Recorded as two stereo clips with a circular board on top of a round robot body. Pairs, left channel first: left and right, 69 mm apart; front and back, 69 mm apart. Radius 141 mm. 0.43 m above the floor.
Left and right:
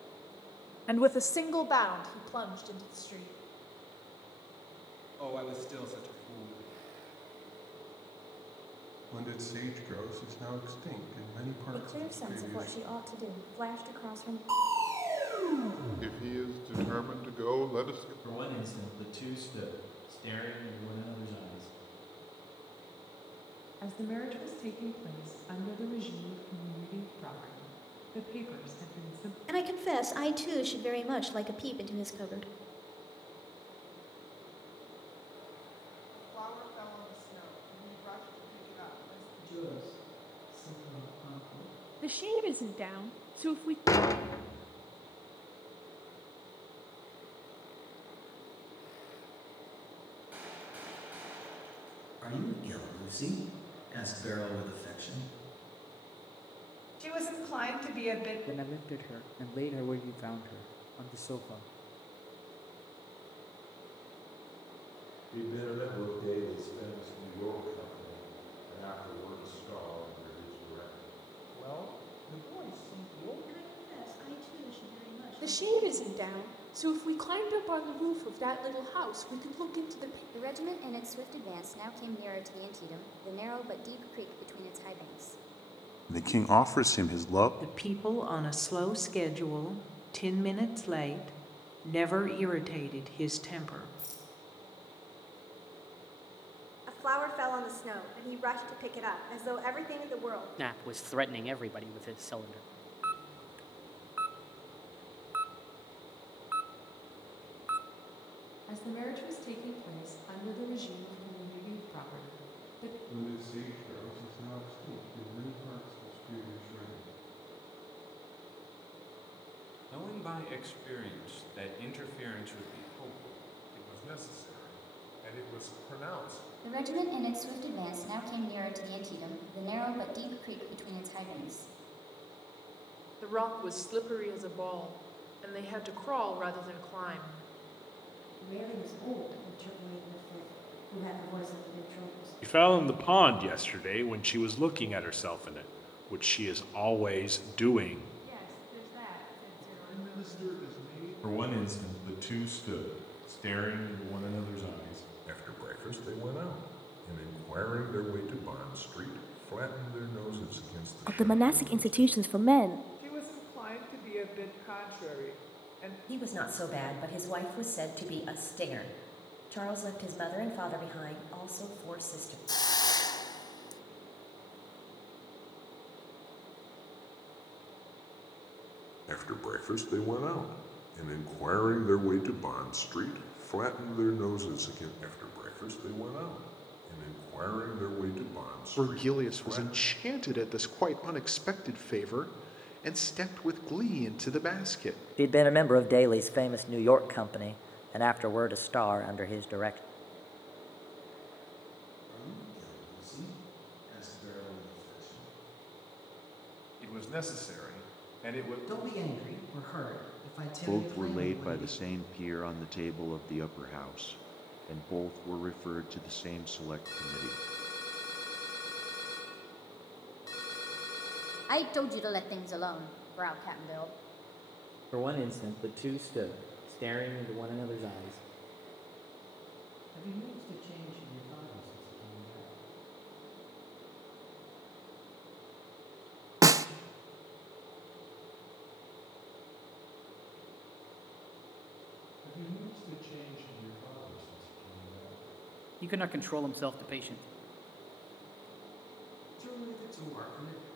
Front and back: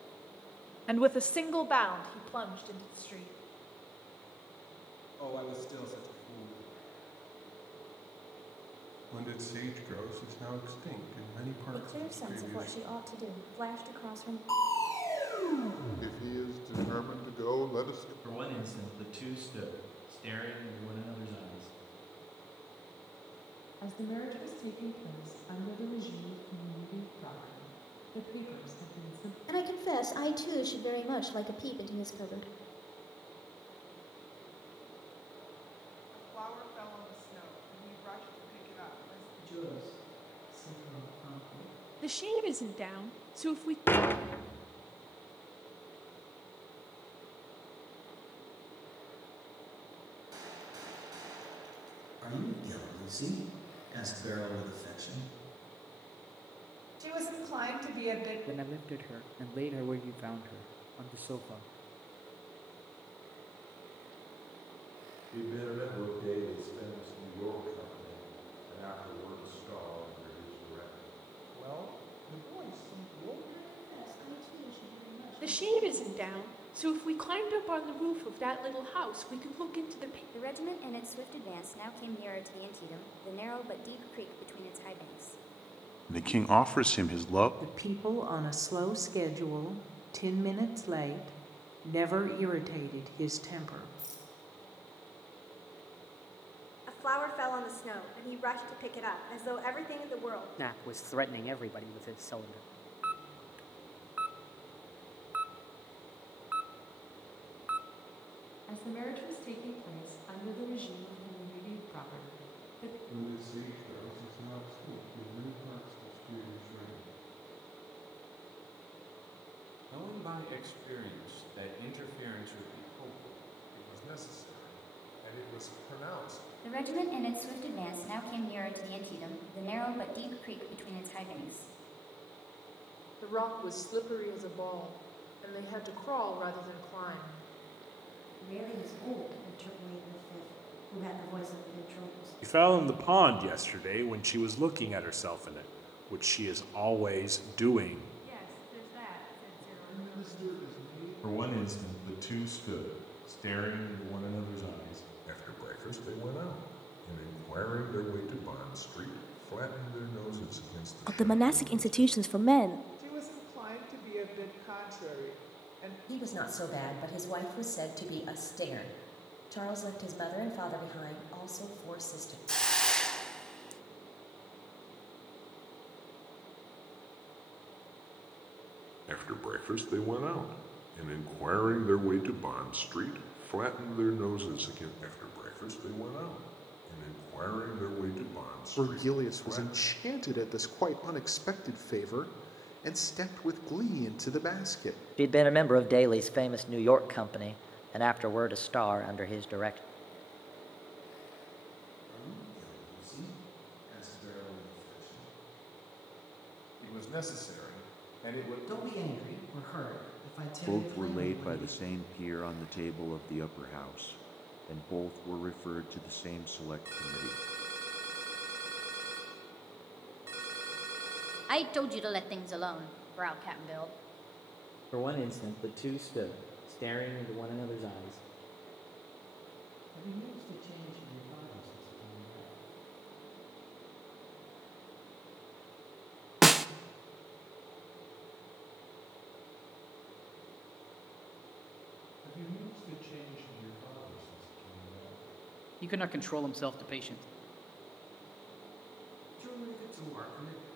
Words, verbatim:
And with a single bound, he plunged into the street. Oh, I was still such a fool. Splendid sage-grouse is now extinct in many parts of the previous... A clear sense of what she ought to do flashed across her... If he is determined to go, let us... For one instant, the two stood, staring into one another's eyes. As the marriage was taking place under the regime of community property, the papers had been simple. And I confess, I too should very much like a peep into his cupboard. A flower fell on the snow, and he rushed to pick it up. Jules, something awful. The shade isn't down, so if we... Are you ill, Lucy? Asked Beryl with affection. She was inclined to be a bit... Then I lifted her and laid her where you found her, on the sofa. He'd been a member of Daly's famous New York company, and afterwards a star under his direction. Well, the boys think you're... Yes, I too should very much... The shade isn't down, so if we climbed up on the roof of that little house, we could look into the... The regiment and its swift advance now came nearer to the Antietam, the narrow but deep creek between its high banks. The king offers him his love. The people on a slow schedule, ten minutes late, never irritated his temper. A flower fell on the snow, and he rushed to pick it up, as though everything in the world... Knack was threatening everybody with his cylinder. As the marriage was taking place under the regime of community property, the Splendid sage-grouse is now extinct in many parts of the previous reign. Knowing by experience that interference would be hopeful, it was necessary, and it was pronounced. The regiment in its swift advance now came nearer to the Antietam, the narrow but deep creek between its high banks. The rock was slippery as a ball, and they had to crawl rather than climb. Mary is old, who had the voice of the betrothed. She fell in the pond yesterday when she was looking at herself in it, which she is always doing. Yes, there's that, said Sarah. For one instant, the two stood, staring into one another's eyes. After breakfast, they went out, and inquiring their way to Bond Street, flattened their noses against the... Of the monastic institutions for men. She was inclined to be a bit contrary. And he was not so bad, but his wife was said to be austere. Charles left his mother and father behind, also four sisters. After breakfast, they went out, and inquiring their way to Bond Street, flattened their noses again. After breakfast, they went out, and inquiring their way to Bond Street. Virgilius was enchanted at this quite unexpected favor, and stepped with glee into the basket. He'd been a member of Daly's famous New York company, and afterward a star under his direction. It was necessary, and it would... Don't be angry or hurt if I tell you... Both were laid by the same peer on the table of the upper house, and both were referred to the same select committee. I told you to let things alone, growled Captain Bill. For one instant, the two stood, staring into one another's eyes. Have you noticed a change in your body since coming back? Have you noticed a change in your body since coming back? He could not control himself to patience. Truly, the two are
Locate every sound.
0.9 s a woman speaking: 70° left, 0.8 m
5.2 s a man speaking: 10° right, 3.5 m
9.1 s a man speaking: 135° right, 4 m
11.7 s a woman speaking: 140° right, 3 m
14.5 s crushing: 45° right, 1.9 m
16.0 s a man speaking: 20° right, 1.8 m
18.2 s a man speaking: 105° left, 6 m
23.8 s a woman speaking: 15° left, 4 m
29.5 s a woman speaking: straight ahead, 2.5 m
36.1 s a woman speaking: 75° left, 4.5 m
39.4 s a woman speaking: 85° left, 8 m
42.0 s a woman speaking: 105° right, 1.0 m
43.9 s dishes clattering: 55° left, 1.1 m
50.3 s a gunshot: 160° right, 7 m
52.2 s a man speaking: 150° left, 9.5 m
57.0 s a woman speaking: 165° left, 4.5 m
58.5 s a man speaking: 125° left, 1.1 m
65.3 s a man speaking: 115° left, 9.5 m
71.5 s a man speaking: 140° left, 2.5 m
73.5 s a woman speaking: 175° left, 7.5 m
75.4 s a woman speaking: 110° right, 2 m
80.3 s a woman speaking: 50° right, 1.8 m
86.1 s a man speaking: 70° left, 1.0 m
87.6 s a woman speaking: 175° left, 2 m
94.0 s a rattle: 45° left, 5 m
96.9 s a woman speaking: 45° right, 2.5 m
100.6 s a man speaking: 5° right, 0.9 m
103.0 s a camera shutter: 125° right, 1.1 m
108.7 s a woman speaking: 70° left, 5 m
113.1 s a man speaking: 170° left, 9 m
119.9 s a man speaking: 175° left, 4 m
123.7 s a man speaking: 30° left, 4 m
126.6 s a woman speaking: 65° right, 4 m
133.2 s a woman speaking: 5° right, 3 m
138.4 s a woman speaking: 90° left, 7.5 m
142.4 s a man speaking: 160° left, 1.4 m
148.2 s a woman speaking: 125° right, 4.5 m
149.6 s a man speaking: 175° left, 10 m
151.2 s a man speaking: 40° left, 4 m
155.3 s a man speaking: 30° right, 3.5 m
161.1 s a woman speaking: 65° right, 1.1 m
163.0 s a woman speaking: 155° left, 2 m
166.1 s a woman speaking: 30° left, 3.5 m
172.5 s a hiss: 80° left, 0.7 m
179.1 s a man speaking: 120° left, 2 m
185.0 s a man speaking: 40° right, 3.5 m
188.8 s a man speaking: 15° left, 1.5 m
195.2 s a man speaking: 60° left, 0.8 m
202.1 s a man speaking: 55° left, 9.5 m
206.8 s a man speaking: 15° left, 4 m
208.7 s a man speaking: 45° left, 6 m
210.7 s a man speaking: 25° left, 1.0 m
216.8 s a ringtone: 125° left, 4.5 m
221.5 s a woman speaking: 100° left, 1.6 m
224.9 s a man speaking: 40° right, 1.5 m
229.9 s a man speaking: 170° right, 5.5 m
236.4 s a snare drum: 95° right, 0.8 m
242.2 s a man speaking: 75° left, 9.5 m
245.8 s a man speaking: 60° right, 1.4 m
249.4 s a man speaking: 115° left, 6.5 m